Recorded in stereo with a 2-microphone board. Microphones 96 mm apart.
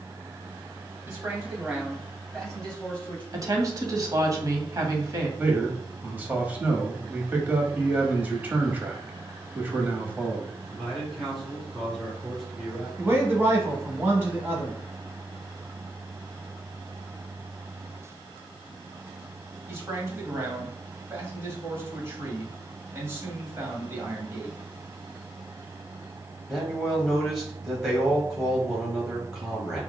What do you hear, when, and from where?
1.1 s a man speaking: 20° right (ahead or behind), 1.8 m; by 3.2 s 20° left (ahead or behind), 2.0 m
3.3 s a woman speaking: 35° right (ahead or behind), 1.1 m
5.4 s a man speaking: 15° right (ahead or behind), 1.0 m
10.7 s a man speaking: 5° left (ahead or behind), 1.9 m
13.0 s a man speaking: 20° right (ahead or behind), 1.5 m
19.7 s a man speaking: 25° right (ahead or behind), 1.3 m
26.5 s a man speaking: centre (ahead or behind), 1.1 m